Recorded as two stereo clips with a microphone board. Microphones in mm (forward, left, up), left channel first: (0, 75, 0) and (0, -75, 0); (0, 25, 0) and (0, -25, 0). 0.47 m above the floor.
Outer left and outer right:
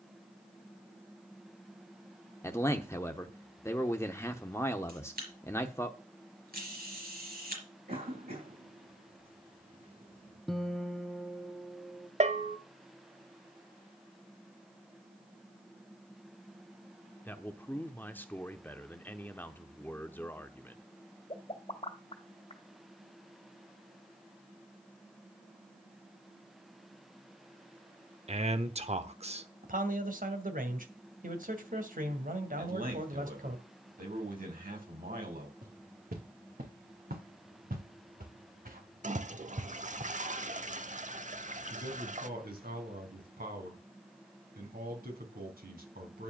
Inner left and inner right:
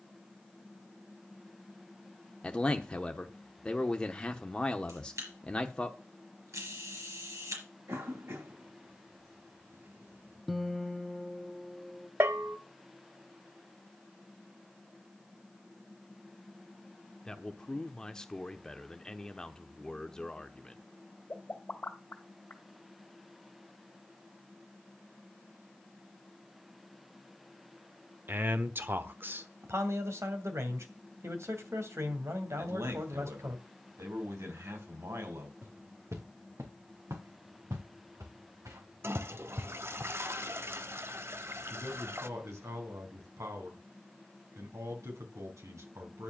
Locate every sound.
2.4 s a man speaking: 15° left (ahead or behind), 0.9 m
4.9 s a camera shutter: 85° right, 4 m
7.9 s a cough: 70° right (ahead or behind), 4.5 m
10.5 s a guitar: centre (ahead or behind), 0.7 m
12.2 s a bell: 45° right (ahead or behind), 0.9 m
17.2 s a man speaking: 10° left (ahead or behind), 0.9 m
21.3 s a pop: 40° left (ahead or behind), 2 m
28.3 s a man speaking: 45° right (ahead or behind), 1.1 m
29.6 s a man speaking: 65° right (ahead or behind), 2 m
32.6 s a man speaking: 70° right (ahead or behind), 3.5 m
35.6 s footsteps: 70° right (ahead or behind), 4 m; by 40.0 s 40° right (ahead or behind), 1.7 m
39.0 s a toilet flushing: 55° right (ahead or behind), 0.7 m
41.7 s a man speaking: 80° right, 3.5 m